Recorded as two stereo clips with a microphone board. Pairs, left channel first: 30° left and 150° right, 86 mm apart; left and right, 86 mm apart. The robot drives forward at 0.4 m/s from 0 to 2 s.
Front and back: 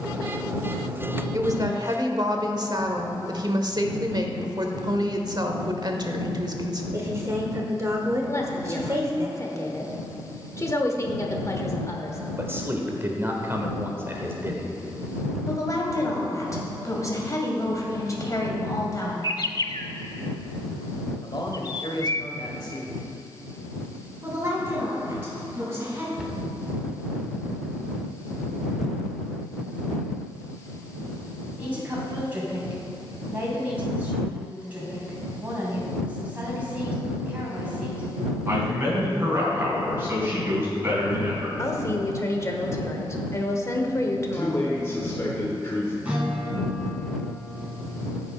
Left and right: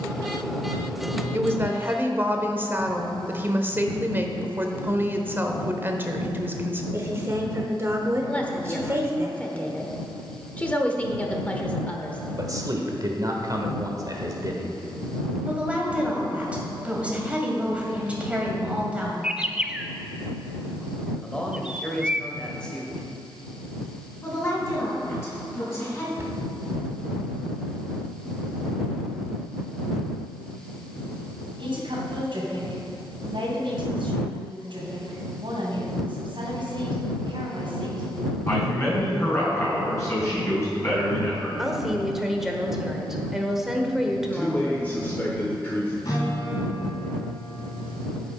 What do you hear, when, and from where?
1.3 s a woman speaking: 135° right, 0.9 m; by 6.8 s 145° right, 1.1 m
6.9 s a woman speaking: 125° right, 1.0 m
8.3 s a woman speaking: 30° left, 1.2 m
12.4 s a man speaking: 100° right, 1.5 m
15.5 s a woman speaking: 15° right, 2.5 m
19.2 s a bird: 10° right, 0.6 m
21.2 s a man speaking: 15° left, 1.8 m
24.2 s a woman speaking: 150° left, 4 m
26.2 s a cupboard door: 75° right, 1.3 m
31.6 s a woman speaking: 80° right, 2.5 m
38.5 s a man speaking: 145° left, 4 m
41.6 s a woman speaking: 5° right, 1.3 m
44.2 s a man speaking: 45° left, 1.4 m
46.0 s a guitar: 135° left, 3.5 m